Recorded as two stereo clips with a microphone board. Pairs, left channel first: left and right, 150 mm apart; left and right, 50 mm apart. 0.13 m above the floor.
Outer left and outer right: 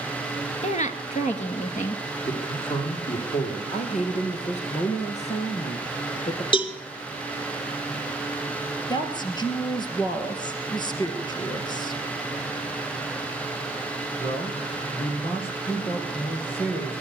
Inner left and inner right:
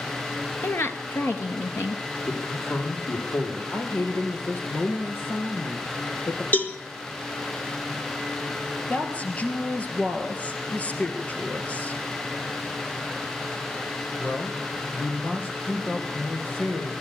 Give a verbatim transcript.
They're not dragging anything. It's trying to hold. I hated them the first moment I saw them. But the... That's Jules Wallace, the spiritualist. Well, we must keep up more things.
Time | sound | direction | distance
0.6 | a woman speaking | 55° left (ahead or behind) | 1.9 m
2.2 | a man speaking | 60° left (ahead or behind) | 6.5 m
3.7 | a woman speaking | 50° left (ahead or behind) | 2.5 m
6.5 | a cowbell | 35° left (ahead or behind) | 1.3 m
8.9 | a woman speaking | 30° left (ahead or behind) | 2.5 m
14.2 | a man speaking | 40° left (ahead or behind) | 6 m